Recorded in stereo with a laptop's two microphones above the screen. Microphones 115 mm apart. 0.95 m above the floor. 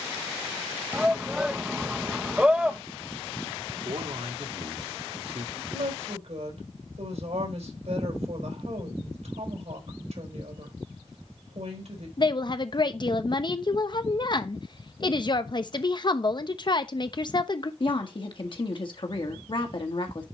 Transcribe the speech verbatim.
Oh! Not too good. Those arm is better for the hoe than the tomahawk, returned the other. Pointing to the... They will have a great deal of money, and you will have none. It is your place to be humble and to try to make yourself a... Gr- Beyond he had continued his career, rapid and reckless.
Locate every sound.
0.9 s a shout: 10° right (ahead or behind), 0.6 m
3.9 s a man speaking: 60° right (ahead or behind), 2.5 m
5.5 s a woman speaking: 75° right (ahead or behind), 4 m
12.2 s a woman speaking: 40° left (ahead or behind), 0.9 m
17.8 s a woman speaking: 50° left (ahead or behind), 1.6 m